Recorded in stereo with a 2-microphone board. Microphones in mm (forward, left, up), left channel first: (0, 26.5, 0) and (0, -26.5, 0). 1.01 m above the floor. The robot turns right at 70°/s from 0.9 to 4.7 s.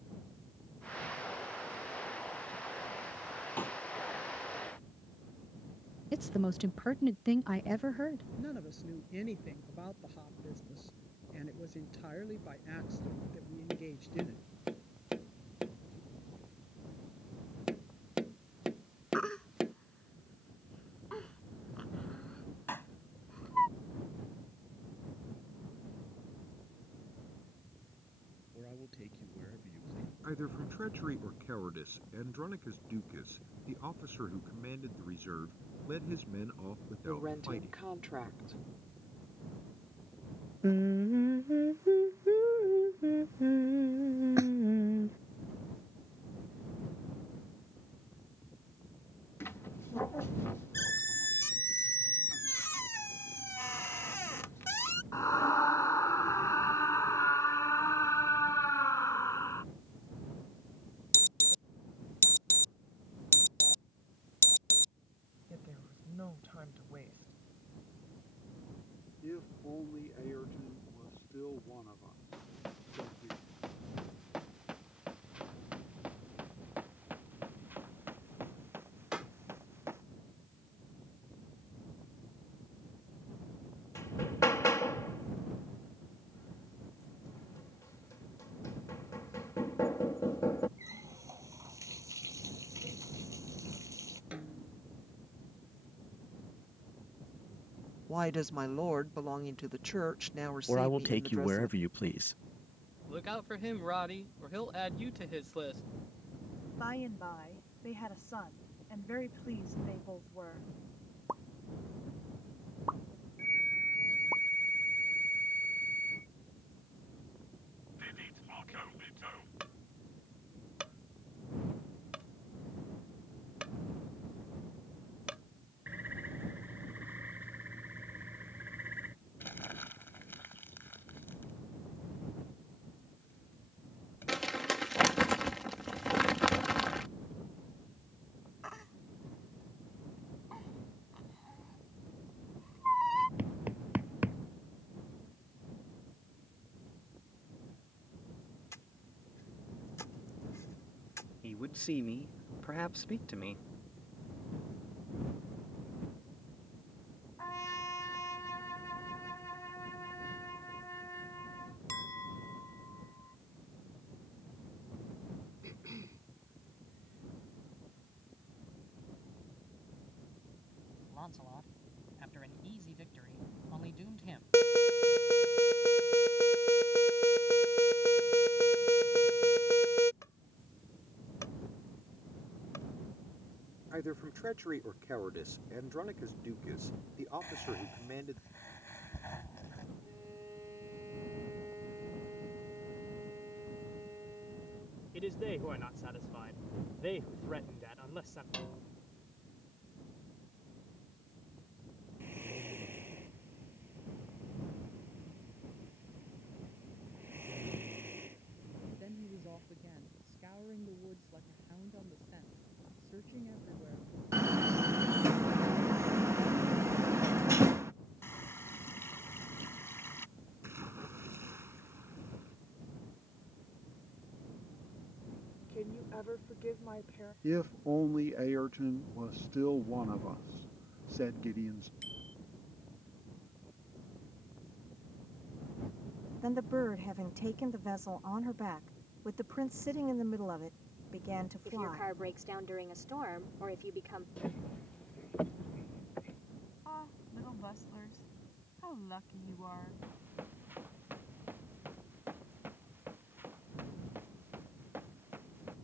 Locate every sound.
3.6 s a pop: 35° left (ahead or behind); by 3.8 s 50° left (ahead or behind)
6.1 s a woman speaking: 5° right (ahead or behind)
8.3 s a woman speaking: 5° right (ahead or behind)
13.7 s tapping: 15° right (ahead or behind)
19.1 s a baby crying: 15° left (ahead or behind)
22.7 s a pop: 45° left (ahead or behind)
28.5 s a man speaking: centre (ahead or behind)
30.2 s a man speaking: 45° right (ahead or behind)
37.0 s a woman speaking: 20° right (ahead or behind)
40.6 s singing: 65° right (ahead or behind)
44.4 s a splash: 80° right
49.4 s a squeak: 50° left (ahead or behind)
55.1 s a scream: 70° left (ahead or behind)
61.1 s an alarm: 50° left (ahead or behind)
65.5 s a woman speaking: 35° right (ahead or behind)
69.2 s a man speaking: 50° left (ahead or behind)
72.3 s running footsteps: centre (ahead or behind); by 80.0 s 50° right (ahead or behind)
79.1 s a pop: 15° right (ahead or behind)
84.0 s hammering: 75° left (ahead or behind)
90.8 s a running tap: 80° right
94.3 s a snare drum: 25° right (ahead or behind)
98.1 s a woman speaking: 5° right (ahead or behind)
100.7 s a man speaking: 40° left (ahead or behind)
103.1 s a man speaking: centre (ahead or behind)
106.8 s a woman speaking: 55° left (ahead or behind)
111.3 s a pop: 50° right (ahead or behind)
113.4 s a flute: 35° left (ahead or behind)
118.0 s whispering: 35° right (ahead or behind)
119.6 s a clunk: 20° right (ahead or behind)
125.9 s a bird: 35° right (ahead or behind)
129.4 s crumpling: 45° left (ahead or behind)
134.3 s crumpling: 5° left (ahead or behind)
138.6 s a baby crying: centre (ahead or behind)
143.4 s knocking: 35° right (ahead or behind)
148.7 s breathing: 70° left (ahead or behind)
151.4 s a man speaking: 25° left (ahead or behind)
157.4 s a trumpet: 75° left (ahead or behind)
161.9 s a clink: 65° left (ahead or behind)
165.6 s a cough: 85° right
171.1 s a man speaking: 10° left (ahead or behind)
174.5 s an alarm: 55° left (ahead or behind)
180.2 s a clunk: 75° left (ahead or behind)
183.9 s a man speaking: 65° right (ahead or behind)
187.4 s whispering: 50° left (ahead or behind)
190.0 s a violin: 65° right (ahead or behind)
195.1 s a man speaking: centre (ahead or behind)
198.5 s a snare drum: 25° left (ahead or behind)
202.2 s snoring: 45° right (ahead or behind)
209.0 s a woman speaking: 75° right (ahead or behind)
214.3 s a door slam: 60° right (ahead or behind)
218.2 s a running tap: 50° left (ahead or behind)
220.6 s a splash: 55° right (ahead or behind)
225.7 s a woman speaking: 35° left (ahead or behind)
227.4 s a man speaking: 65° right (ahead or behind)
232.0 s a bicycle bell: 20° left (ahead or behind)
236.4 s a woman speaking: 65° right (ahead or behind)
241.7 s a woman speaking: 80° right
244.4 s footsteps: 25° left (ahead or behind); by 246.4 s 30° left (ahead or behind)
246.8 s a woman speaking: 60° left (ahead or behind)
250.0 s running footsteps: 40° right (ahead or behind)